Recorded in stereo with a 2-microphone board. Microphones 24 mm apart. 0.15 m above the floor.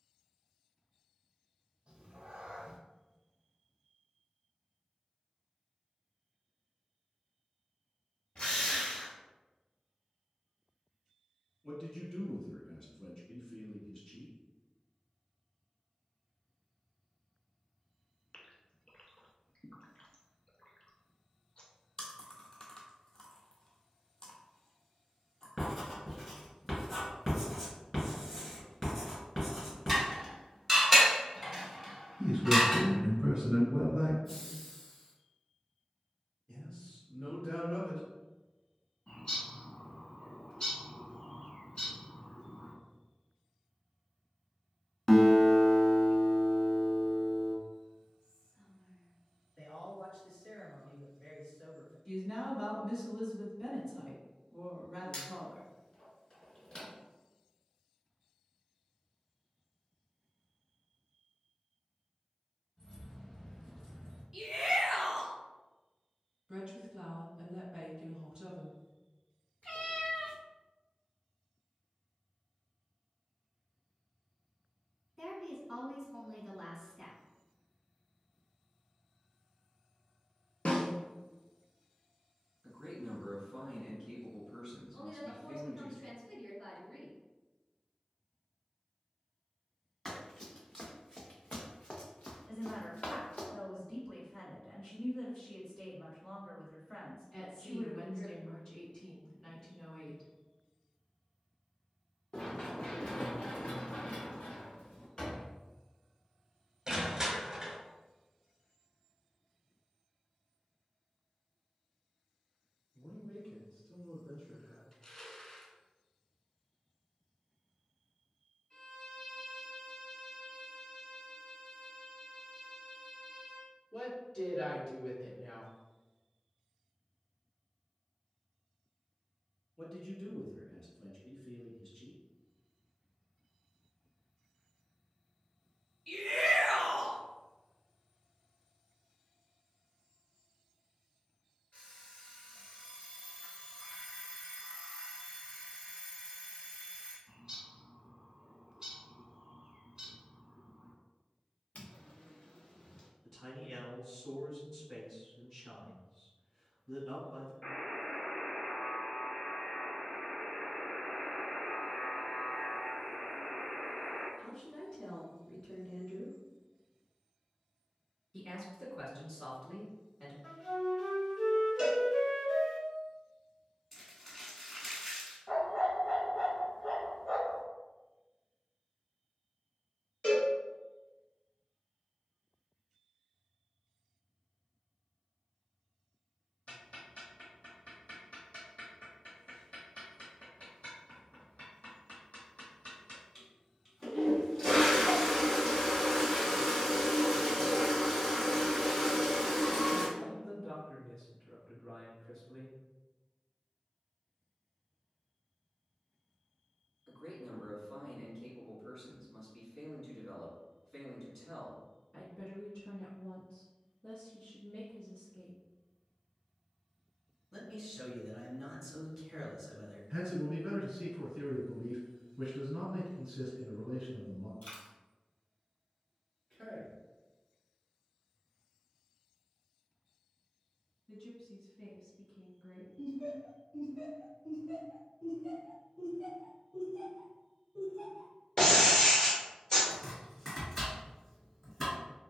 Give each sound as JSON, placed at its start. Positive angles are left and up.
{"t": 1.9, "sound": "a cat meowing", "side_deg": -50, "distance_m": 0.6}
{"t": 8.3, "sound": "a drill", "side_deg": 50, "distance_m": 1.3}
{"t": 11.6, "sound": "a man speaking", "side_deg": 25, "distance_m": 1.1}
{"t": 18.3, "sound": "a gasp", "side_deg": 45, "distance_m": 0.6}
{"t": 22.0, "sound": "chewing", "side_deg": 30, "distance_m": 0.7}
{"t": 25.6, "sound": "writing", "side_deg": 5, "distance_m": 1.9}
{"t": 29.9, "sound": "dishes clattering", "side_deg": 5, "distance_m": 0.9}
{"t": 32.2, "sound": "a man speaking", "side_deg": -20, "distance_m": 1.2}
{"t": 34.2, "sound": "laughter", "side_deg": 5, "distance_m": 1.2}
{"t": 36.5, "sound": "a man speaking", "side_deg": 50, "distance_m": 1.8}
{"t": 39.1, "sound": "a bird", "side_deg": 40, "distance_m": 1.4}
{"t": 45.1, "sound": "a guitar", "side_deg": 10, "distance_m": 0.5}
{"t": 48.2, "sound": "whispering", "side_deg": 55, "distance_m": 1.7}
{"t": 49.6, "sound": "a man speaking", "side_deg": 45, "distance_m": 1.9}
{"t": 52.0, "sound": "a woman speaking", "side_deg": 5, "distance_m": 1.1}
{"t": 55.1, "sound": "a squeak", "side_deg": 35, "distance_m": 0.9}
{"t": 62.8, "sound": "keys jangling", "side_deg": 25, "distance_m": 0.9}
{"t": 64.3, "sound": "a shout", "side_deg": -20, "distance_m": 1.2}
{"t": 66.5, "sound": "a woman speaking", "side_deg": -20, "distance_m": 1.3}
{"t": 69.6, "sound": "a cat meowing", "side_deg": 85, "distance_m": 1.5}
{"t": 75.2, "sound": "a woman speaking", "side_deg": 0, "distance_m": 1.3}
{"t": 80.7, "sound": "a snare drum", "side_deg": 65, "distance_m": 0.9}
{"t": 82.6, "sound": "a man speaking", "side_deg": -15, "distance_m": 1.8}
{"t": 84.9, "sound": "a woman speaking", "side_deg": 40, "distance_m": 1.6}
{"t": 90.0, "sound": "running footsteps", "side_deg": 20, "distance_m": 1.2}
{"t": 92.5, "sound": "a woman speaking", "side_deg": 40, "distance_m": 1.9}
{"t": 97.3, "sound": "a woman speaking", "side_deg": 30, "distance_m": 1.4}
{"t": 102.3, "sound": "running footsteps", "side_deg": 35, "distance_m": 1.0}
{"t": 105.2, "sound": "a door slam", "side_deg": 40, "distance_m": 1.2}
{"t": 106.9, "sound": "crushing", "side_deg": -20, "distance_m": 0.7}
{"t": 112.9, "sound": "a man speaking", "side_deg": 50, "distance_m": 1.7}
{"t": 114.9, "sound": "crushing", "side_deg": 25, "distance_m": 0.5}
{"t": 118.7, "sound": "a violin", "side_deg": 35, "distance_m": 1.7}
{"t": 123.9, "sound": "a woman speaking", "side_deg": 30, "distance_m": 1.6}
{"t": 129.8, "sound": "a man speaking", "side_deg": 20, "distance_m": 1.1}
{"t": 136.1, "sound": "a shout", "side_deg": 15, "distance_m": 1.4}
{"t": 141.7, "sound": "an alarm clock", "side_deg": 55, "distance_m": 1.4}
{"t": 147.3, "sound": "a bird", "side_deg": -25, "distance_m": 0.7}
{"t": 151.8, "sound": "footsteps", "side_deg": 80, "distance_m": 0.8}
{"t": 153.2, "sound": "a man speaking", "side_deg": 15, "distance_m": 1.3}
{"t": 157.6, "sound": "a buzzer", "side_deg": 45, "distance_m": 1.1}
{"t": 164.4, "sound": "a woman speaking", "side_deg": 35, "distance_m": 1.8}
{"t": 168.3, "sound": "a man speaking", "side_deg": 20, "distance_m": 1.2}
{"t": 170.4, "sound": "a flute", "side_deg": 15, "distance_m": 0.7}
{"t": 171.8, "sound": "a cowbell", "side_deg": -30, "distance_m": 0.9}
{"t": 173.9, "sound": "crumpling", "side_deg": 10, "distance_m": 0.9}
{"t": 175.5, "sound": "a dog barking", "side_deg": 25, "distance_m": 1.0}
{"t": 180.2, "sound": "a cowbell", "side_deg": 50, "distance_m": 1.7}
{"t": 186.7, "sound": "ticking", "side_deg": 65, "distance_m": 1.3}
{"t": 193.3, "sound": "a toilet flushing", "side_deg": 25, "distance_m": 1.2}
{"t": 200.2, "sound": "a man speaking", "side_deg": 15, "distance_m": 1.5}
{"t": 207.1, "sound": "a man speaking", "side_deg": 15, "distance_m": 1.8}
{"t": 212.1, "sound": "a woman speaking", "side_deg": 45, "distance_m": 1.4}
{"t": 217.5, "sound": "a man speaking", "side_deg": 5, "distance_m": 1.2}
{"t": 220.1, "sound": "a man speaking", "side_deg": -35, "distance_m": 1.3}
{"t": 224.6, "sound": "a dropped coin", "side_deg": 75, "distance_m": 1.8}
{"t": 226.5, "sound": "a man speaking", "side_deg": 30, "distance_m": 1.5}
{"t": 231.1, "sound": "a woman speaking", "side_deg": 25, "distance_m": 2.0}
{"t": 233.0, "sound": "laughter", "side_deg": -20, "distance_m": 1.5}
{"t": 238.6, "sound": "breaking glass", "side_deg": 30, "distance_m": 1.3}
{"t": 239.9, "sound": "chopping", "side_deg": 15, "distance_m": 1.8}